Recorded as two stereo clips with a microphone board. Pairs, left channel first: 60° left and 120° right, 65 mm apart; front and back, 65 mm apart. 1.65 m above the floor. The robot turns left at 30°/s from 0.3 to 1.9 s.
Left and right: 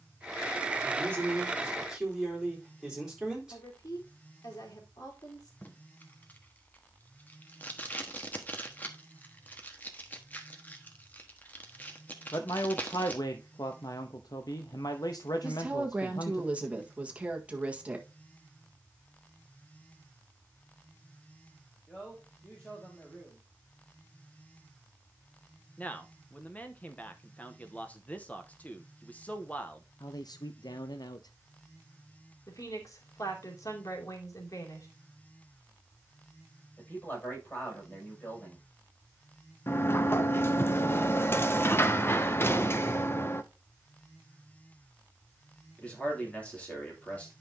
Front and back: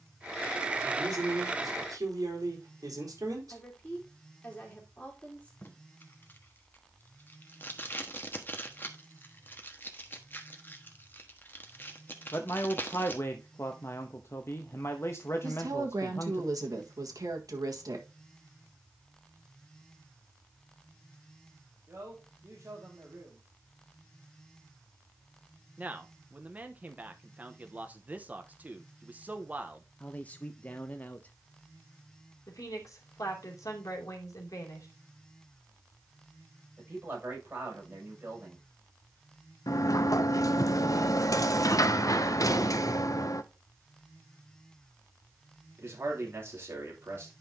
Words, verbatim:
using peculiarly his instrument? I repeat, as I have often said. Let my old tie wig, quoth my Uncle Toby, and my laced regimentals. His telegram to Elizabeth was characteristic. Joe, you show them their room. Now, when the man came back and found he had lost this ox too, he was so wild. How they sweep down and out. The phoenix flapped its sun-bright wings and vanished. The people are very proud of their new building. It is hardly necessary to press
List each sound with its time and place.
0.8 s a man speaking: 170° right, 3.5 m; by 3.6 s 160° left, 3.5 m
3.5 s a woman speaking: 70° left, 3.5 m
5.6 s tape being pulled: 20° left, 1.2 m
12.3 s a man speaking: 45° left, 0.7 m
15.4 s a woman speaking: 170° left, 1.5 m
21.9 s a man speaking: 140° left, 2 m
25.8 s a man speaking: 125° left, 0.8 m
30.0 s a man speaking: 65° left, 0.5 m
32.5 s a woman speaking: 30° left, 3 m
36.8 s a man speaking: 120° left, 7 m
39.7 s a sliding door: 10° left, 0.6 m
45.8 s a man speaking: 130° left, 3 m